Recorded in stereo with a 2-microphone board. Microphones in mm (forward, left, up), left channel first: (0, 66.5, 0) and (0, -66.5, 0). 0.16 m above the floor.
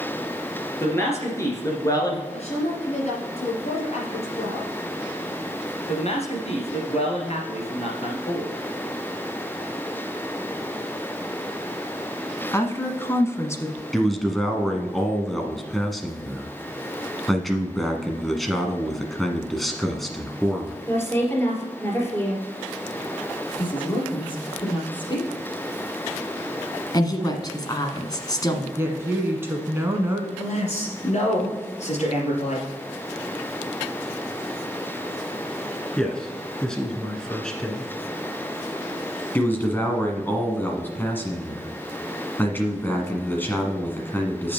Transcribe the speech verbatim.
The master thief lived well in... The master thief lived well and happily from that time forward. After a conference with... He was devouring all that was passing there. I drew back into the shadow with a kind of disgust and horror. You are safe enough, never fear. Missus Wilkinson could not speak. And he wiped his eyes, still. Yet Beauty took no note. Alas, no, Sister Anne replied. Yes, this is my first day. He was devouring all that was passing there. I drew back into the shadow with a kind of disgust.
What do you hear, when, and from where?
0.8 s a man speaking: 20° left (ahead or behind), 3 m; by 2.2 s 30° left (ahead or behind), 2.0 m
2.3 s a woman speaking: 55° left (ahead or behind), 3.5 m
5.9 s a man speaking: 50° left (ahead or behind), 2.5 m
12.5 s a woman speaking: 20° left (ahead or behind), 1.0 m
13.9 s a man speaking: centre (ahead or behind), 1.1 m
20.9 s a woman speaking: 15° left (ahead or behind), 3 m
23.6 s a woman speaking: 40° left (ahead or behind), 3.5 m
26.9 s a woman speaking: 30° left (ahead or behind), 1.2 m
28.8 s a woman speaking: 20° right (ahead or behind), 1.2 m
30.4 s a man speaking: 55° left (ahead or behind), 3 m
36.0 s a man speaking: 5° left (ahead or behind), 1.6 m
39.4 s a man speaking: 15° left (ahead or behind), 1.5 m